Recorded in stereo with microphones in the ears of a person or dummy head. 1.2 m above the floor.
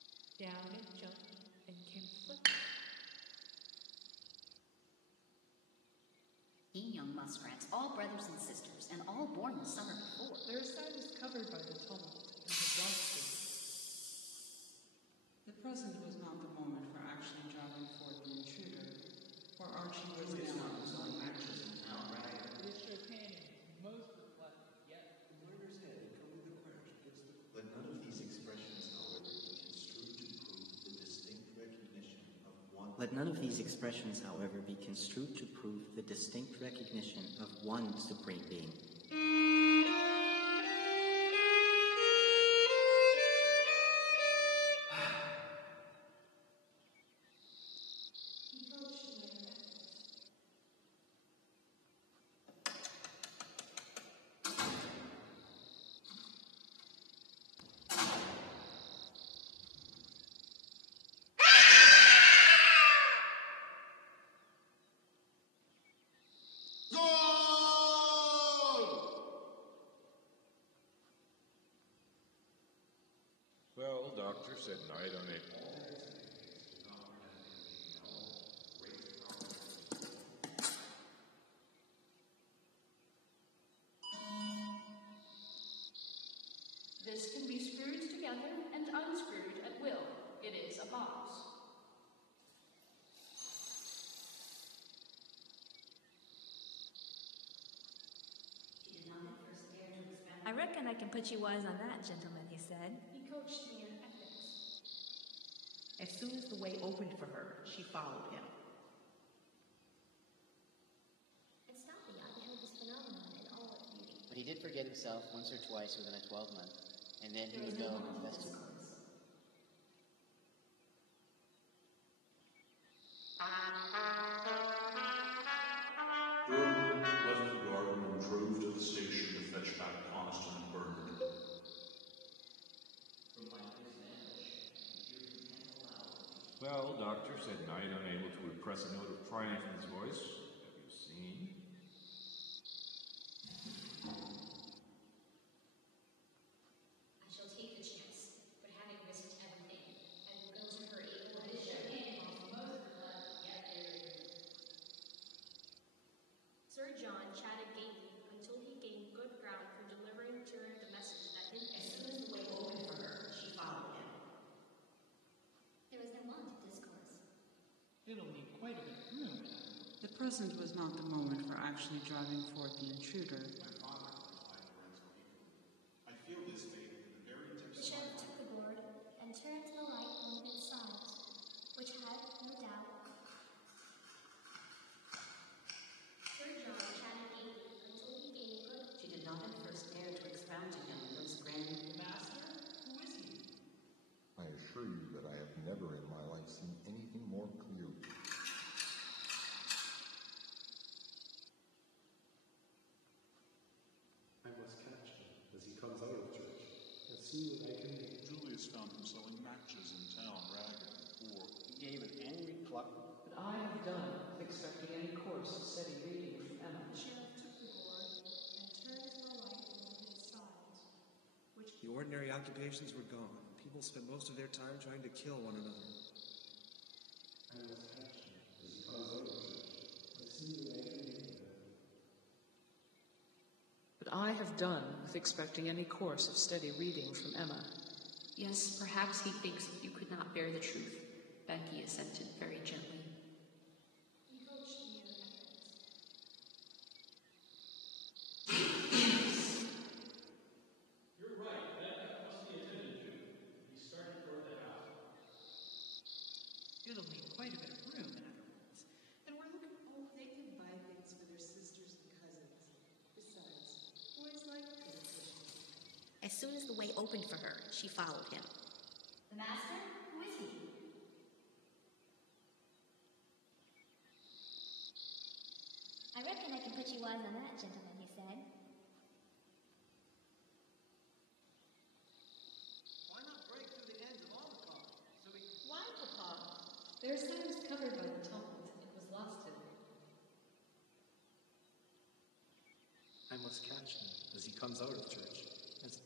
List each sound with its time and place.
0.4 s a woman speaking: 45° right (ahead or behind), 0.8 m
2.5 s dishes clattering: 55° right (ahead or behind), 1.0 m
6.7 s a woman speaking: 45° left (ahead or behind), 0.9 m
10.5 s a woman speaking: 15° right (ahead or behind), 1.5 m
12.5 s a hiss: centre (ahead or behind), 3.5 m
15.5 s a woman speaking: 55° left (ahead or behind), 2.5 m
20.2 s a man speaking: 10° left (ahead or behind), 5 m
22.6 s a woman speaking: 40° right (ahead or behind), 0.9 m
25.3 s a man speaking: 50° right (ahead or behind), 3 m
27.5 s a man speaking: 50° left (ahead or behind), 3.5 m
33.0 s a man speaking: 5° right (ahead or behind), 0.7 m
39.1 s a violin: 50° left (ahead or behind), 0.8 m
44.9 s a gasp: centre (ahead or behind), 4 m
48.5 s a woman speaking: 30° right (ahead or behind), 3.5 m
52.5 s a crack: 70° left (ahead or behind), 0.9 m
54.4 s a door slam: 85° left, 2 m
61.4 s a scream: 40° left (ahead or behind), 1.8 m
66.9 s a shout: 80° left, 1.3 m
73.8 s a man speaking: 15° right (ahead or behind), 0.7 m
75.5 s a man speaking: 45° right (ahead or behind), 4 m
79.3 s writing: 20° left (ahead or behind), 0.6 m
84.0 s an alarm: 55° right (ahead or behind), 4.5 m
87.0 s a woman speaking: 55° left (ahead or behind), 1.7 m
92.4 s a dropped coin: 20° right (ahead or behind), 2.5 m
98.8 s a woman speaking: 50° right (ahead or behind), 5.5 m
100.5 s a woman speaking: 75° left (ahead or behind), 0.7 m
103.1 s a woman speaking: 10° right (ahead or behind), 3.5 m
106.0 s a woman speaking: 10° right (ahead or behind), 1.0 m
111.7 s a woman speaking: 55° right (ahead or behind), 0.9 m
114.3 s a man speaking: 25° right (ahead or behind), 0.6 m
117.5 s a woman speaking: 10° right (ahead or behind), 4.5 m
123.4 s a trumpet: 85° left, 1.3 m
126.5 s a man speaking: 20° right (ahead or behind), 3.5 m
131.2 s a cowbell: 5° left (ahead or behind), 1.0 m
133.3 s a man speaking: 10° right (ahead or behind), 5 m
136.6 s a man speaking: 15° left (ahead or behind), 1.1 m
143.4 s a drawer: 70° right (ahead or behind), 5 m
147.2 s a woman speaking: 65° right (ahead or behind), 4.5 m
151.4 s a woman speaking: 50° right (ahead or behind), 4.5 m
156.7 s a woman speaking: 70° right (ahead or behind), 1.8 m
161.7 s a woman speaking: 45° right (ahead or behind), 5.5 m
165.9 s a woman speaking: 65° right (ahead or behind), 2.5 m
168.1 s a woman speaking: 35° right (ahead or behind), 1.3 m
170.0 s a woman speaking: 70° right (ahead or behind), 0.8 m
173.6 s a man speaking: 35° right (ahead or behind), 3 m
177.8 s a woman speaking: 80° right, 1.7 m
183.1 s scissors: 20° right (ahead or behind), 3 m
186.3 s a woman speaking: 70° right (ahead or behind), 4 m
189.0 s a woman speaking: 75° left (ahead or behind), 2.5 m
191.9 s a woman speaking: 35° left (ahead or behind), 1.8 m
194.4 s a man speaking: 15° right (ahead or behind), 0.7 m
198.0 s a dropped coin: 55° left (ahead or behind), 3 m
204.4 s a man speaking: 65° right (ahead or behind), 1.0 m
208.2 s a man speaking: 30° left (ahead or behind), 1.0 m
211.7 s a man speaking: 5° left (ahead or behind), 1.6 m
213.3 s a woman speaking: 10° left (ahead or behind), 1.8 m
216.9 s a woman speaking: 80° right, 2 m
221.8 s a man speaking: 60° left (ahead or behind), 0.5 m
227.5 s a man speaking: 70° right (ahead or behind), 4.5 m
234.0 s a woman speaking: 15° left (ahead or behind), 0.6 m
238.4 s a woman speaking: 50° left (ahead or behind), 1.0 m
244.3 s a woman speaking: 60° right (ahead or behind), 4 m
248.5 s throat clearing: 45° left (ahead or behind), 1.5 m
251.2 s a man speaking: 60° right (ahead or behind), 5 m
256.9 s a woman speaking: 55° left (ahead or behind), 1.3 m
259.9 s a woman speaking: 60° right (ahead or behind), 2 m
264.8 s keys jangling: 45° left (ahead or behind), 3.5 m
266.2 s a woman speaking: 55° left (ahead or behind), 0.5 m
269.3 s a woman speaking: 10° left (ahead or behind), 6 m
276.1 s a woman speaking: 30° right (ahead or behind), 1.1 m
283.1 s a man speaking: 75° right (ahead or behind), 1.2 m
285.6 s a woman speaking: 20° left (ahead or behind), 1.9 m
287.0 s a woman speaking: 35° right (ahead or behind), 2.5 m
293.3 s a man speaking: 80° left, 1.0 m